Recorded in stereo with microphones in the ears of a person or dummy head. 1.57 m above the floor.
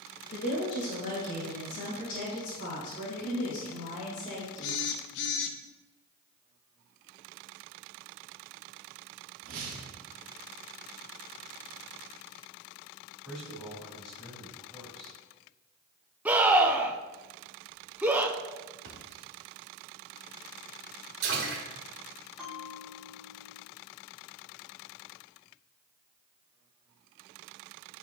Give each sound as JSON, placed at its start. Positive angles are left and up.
{"t": 0.3, "sound": "a woman speaking", "side_deg": 60, "distance_m": 1.9}
{"t": 4.6, "sound": "a phone buzzing", "side_deg": 65, "distance_m": 0.7}
{"t": 9.4, "sound": "a whoosh", "side_deg": -50, "distance_m": 1.4}
{"t": 13.2, "sound": "a man speaking", "side_deg": 0, "distance_m": 4.0}
{"t": 16.2, "sound": "a scream", "side_deg": -10, "distance_m": 0.8}
{"t": 18.9, "sound": "a splash", "side_deg": -55, "distance_m": 2.0}
{"t": 22.4, "sound": "a bell", "side_deg": -5, "distance_m": 1.9}